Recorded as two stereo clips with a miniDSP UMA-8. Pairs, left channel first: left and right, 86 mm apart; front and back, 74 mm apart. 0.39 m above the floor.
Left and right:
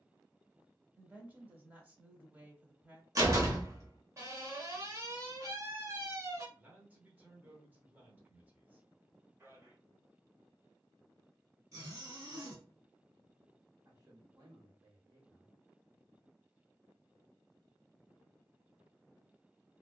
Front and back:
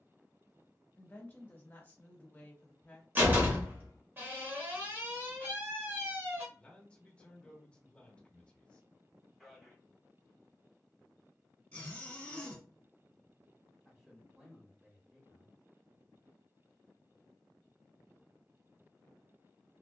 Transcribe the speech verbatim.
Convention does not smooth the way for the practice. Land to be turned over to the land committees. Roger. I shouldn't blame them if they hate on it.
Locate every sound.
1.0 s a woman speaking: 40° right, 0.9 m
3.1 s a door slam: 130° right, 0.9 m
6.6 s a man speaking: 55° right, 0.8 m
9.4 s a man speaking: 85° right, 1.3 m
11.7 s a zipper: 65° right, 1.2 m
13.8 s a man speaking: 100° right, 1.2 m